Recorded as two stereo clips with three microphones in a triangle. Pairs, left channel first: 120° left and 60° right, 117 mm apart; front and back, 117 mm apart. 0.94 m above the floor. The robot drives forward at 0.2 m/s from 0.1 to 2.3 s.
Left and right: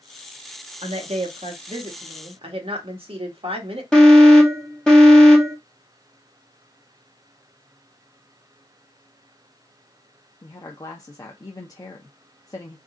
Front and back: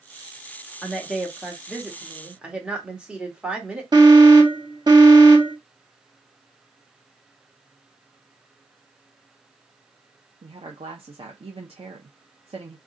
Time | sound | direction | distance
0.8 | a woman speaking | 85° right | 1.2 m
3.9 | an alarm | 160° right | 1.4 m
10.4 | a woman speaking | 170° left | 0.6 m